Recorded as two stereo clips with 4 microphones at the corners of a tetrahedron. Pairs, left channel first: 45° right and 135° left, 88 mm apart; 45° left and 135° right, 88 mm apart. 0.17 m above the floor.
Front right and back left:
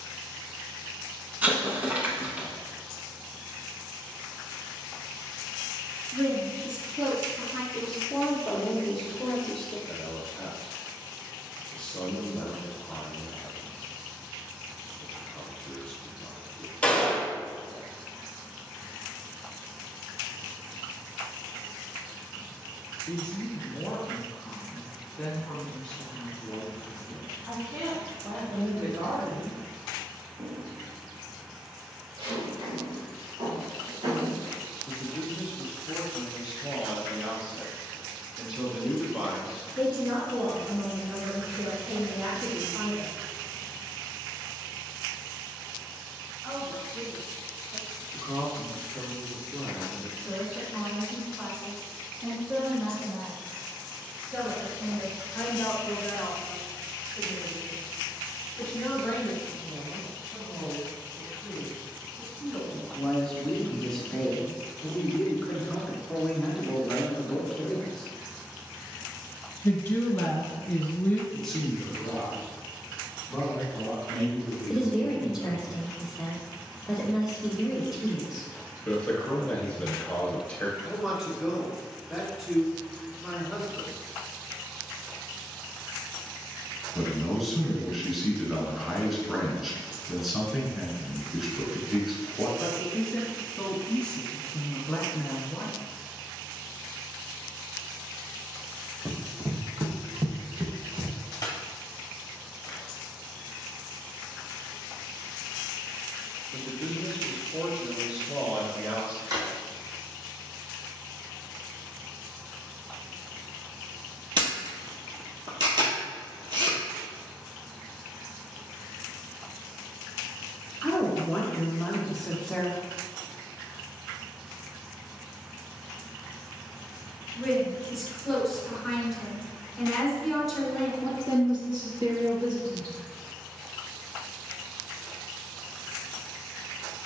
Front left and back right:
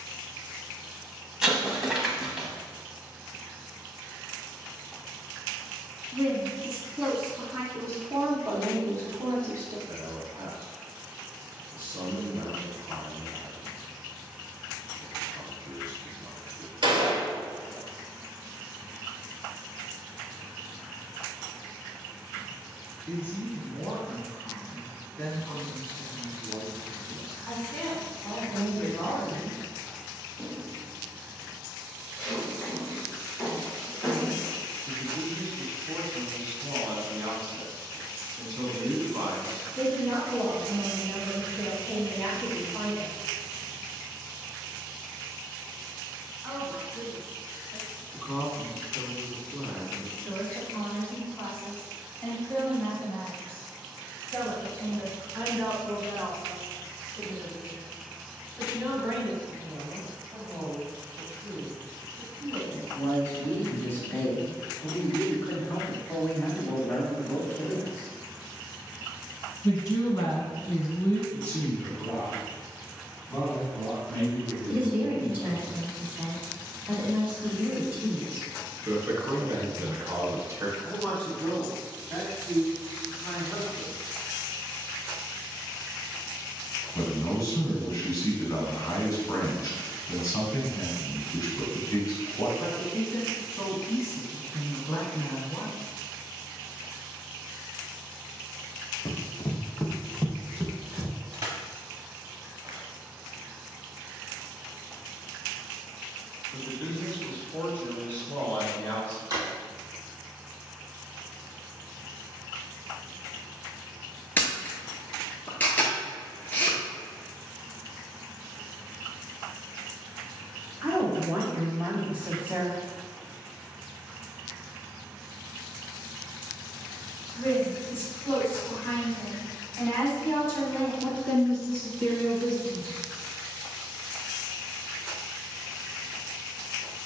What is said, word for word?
Ring is close behind It was formed by linkage qualities to parallel paths. The sun and mountain high in the heavens. Tom Cruise did not approve. Is even more uncommon than finding someone's life together. I can't find them in the garden. The divisions proportionally small at the outset, until the new divides. They do not belong among the numbers that obtain the attribute finding. Albert, please. The coffin is filled with flag. Source technology classes and fill in mathematics. Spell it obtained of undoubtful vowel. Significant. It's no brainer to know, to hold, to prove. The field was reading this page, but we really couldn't help it, for we might as well learn for both killings. The dewlap is loose. It seemed to cry. Well, I thought maybe it was... It is very interesting, he said, but it must be very tedious. So if the corona has been a cause of terror... I want to go back to my husband. But no sooner was she seated on the highest branch than something happened which put the pigs quite... But it isn't so easy when you're black man white. But the business was fortunately small at the outset. I don't want your money, said Sarah. Rin is close behind him, and as the altar lay, what then was this ethereal visitant?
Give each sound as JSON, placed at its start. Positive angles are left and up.
{"t": 1.4, "sound": "an explosion", "azimuth_deg": 160, "distance_m": 0.7}
{"t": 6.1, "sound": "a woman speaking", "azimuth_deg": 150, "distance_m": 1.8}
{"t": 7.7, "sound": "a woman speaking", "azimuth_deg": -130, "distance_m": 1.3}
{"t": 9.9, "sound": "a man speaking", "azimuth_deg": -110, "distance_m": 1.3}
{"t": 16.8, "sound": "a gunshot", "azimuth_deg": -120, "distance_m": 1.0}
{"t": 23.1, "sound": "a woman speaking", "azimuth_deg": 25, "distance_m": 1.4}
{"t": 27.5, "sound": "a woman speaking", "azimuth_deg": 125, "distance_m": 1.3}
{"t": 30.4, "sound": "footsteps", "azimuth_deg": 150, "distance_m": 1.4}
{"t": 34.9, "sound": "a man speaking", "azimuth_deg": -155, "distance_m": 1.7}
{"t": 39.8, "sound": "a woman speaking", "azimuth_deg": 115, "distance_m": 1.2}
{"t": 46.4, "sound": "a woman speaking", "azimuth_deg": -165, "distance_m": 1.8}
{"t": 48.1, "sound": "a woman speaking", "azimuth_deg": 135, "distance_m": 1.8}
{"t": 50.2, "sound": "a woman speaking", "azimuth_deg": 105, "distance_m": 1.9}
{"t": 55.3, "sound": "a woman speaking", "azimuth_deg": -95, "distance_m": 1.3}
{"t": 59.5, "sound": "a woman speaking", "azimuth_deg": -140, "distance_m": 1.7}
{"t": 62.7, "sound": "a man speaking", "azimuth_deg": 30, "distance_m": 1.1}
{"t": 69.6, "sound": "a woman speaking", "azimuth_deg": 15, "distance_m": 1.5}
{"t": 71.3, "sound": "a man speaking", "azimuth_deg": 30, "distance_m": 1.4}
{"t": 74.7, "sound": "a woman speaking", "azimuth_deg": -145, "distance_m": 1.4}
{"t": 78.8, "sound": "a man speaking", "azimuth_deg": -110, "distance_m": 1.4}
{"t": 80.8, "sound": "a man speaking", "azimuth_deg": 55, "distance_m": 1.5}
{"t": 87.0, "sound": "a man speaking", "azimuth_deg": 50, "distance_m": 1.3}
{"t": 92.6, "sound": "a man speaking", "azimuth_deg": 15, "distance_m": 1.8}
{"t": 99.0, "sound": "running footsteps", "azimuth_deg": 55, "distance_m": 0.9}
{"t": 101.3, "sound": "crushing", "azimuth_deg": -90, "distance_m": 1.0}
{"t": 106.5, "sound": "a man speaking", "azimuth_deg": 75, "distance_m": 1.8}
{"t": 109.3, "sound": "a drawer", "azimuth_deg": 175, "distance_m": 1.4}
{"t": 114.4, "sound": "a camera shutter", "azimuth_deg": 115, "distance_m": 1.0}
{"t": 120.8, "sound": "a woman speaking", "azimuth_deg": -120, "distance_m": 1.2}
{"t": 127.3, "sound": "a woman speaking", "azimuth_deg": 50, "distance_m": 1.7}
{"t": 131.0, "sound": "a woman speaking", "azimuth_deg": 125, "distance_m": 2.0}